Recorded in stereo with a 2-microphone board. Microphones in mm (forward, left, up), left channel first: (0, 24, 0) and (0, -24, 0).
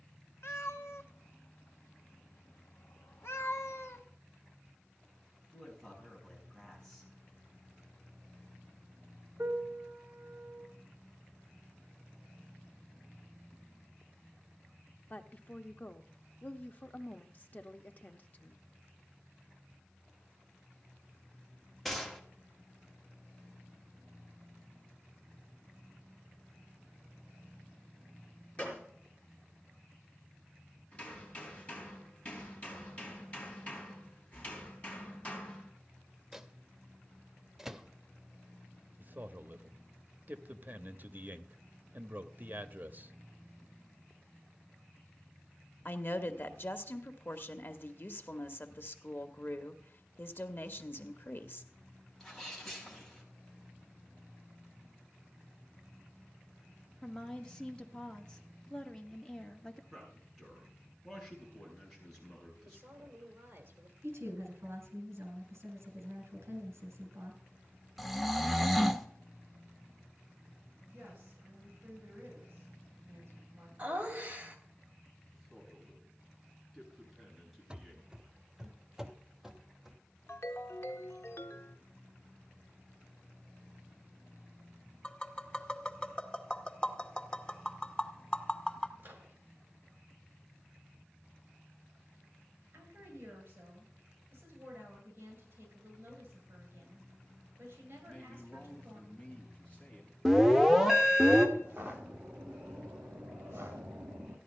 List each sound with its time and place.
0.4 s a cat meowing: 60° left (ahead or behind), 1.2 m
5.5 s a man speaking: 5° left (ahead or behind), 6 m
9.4 s a piano: 45° right (ahead or behind), 3 m
15.1 s a woman speaking: 35° left (ahead or behind), 0.8 m
21.9 s a gunshot: 5° left (ahead or behind), 1.6 m
28.6 s a gunshot: 25° left (ahead or behind), 5.5 m
30.9 s hammering: 25° left (ahead or behind), 5 m
36.3 s a microwave: 5° right (ahead or behind), 0.7 m
39.0 s a man speaking: 40° right (ahead or behind), 0.8 m
45.9 s a woman speaking: 50° left (ahead or behind), 1.2 m
52.2 s a sneeze: 5° left (ahead or behind), 5.5 m
57.0 s a woman speaking: 15° left (ahead or behind), 1.6 m
59.9 s a man speaking: centre (ahead or behind), 8 m
62.6 s a woman speaking: 45° right (ahead or behind), 3 m
64.0 s a woman speaking: 65° right (ahead or behind), 4.5 m
68.0 s snoring: centre (ahead or behind), 0.9 m
70.9 s a woman speaking: 50° right (ahead or behind), 9 m
73.8 s laughter: 30° right (ahead or behind), 3 m
75.3 s a man speaking: centre (ahead or behind), 4.5 m
77.7 s running footsteps: 20° right (ahead or behind), 0.6 m; by 80.0 s 5° right (ahead or behind), 1.8 m
80.3 s a ringtone: 70° left (ahead or behind), 1.0 m
85.0 s tapping: 20° left (ahead or behind), 1.1 m
89.0 s a microwave: 40° right (ahead or behind), 3.5 m
92.7 s a woman speaking: 50° right (ahead or behind), 9 m
98.0 s a man speaking: 25° left (ahead or behind), 3.5 m
100.2 s an alarm: 5° right (ahead or behind), 1.8 m
101.6 s footsteps: 35° right (ahead or behind), 3 m; by 104.4 s 65° right (ahead or behind), 3.5 m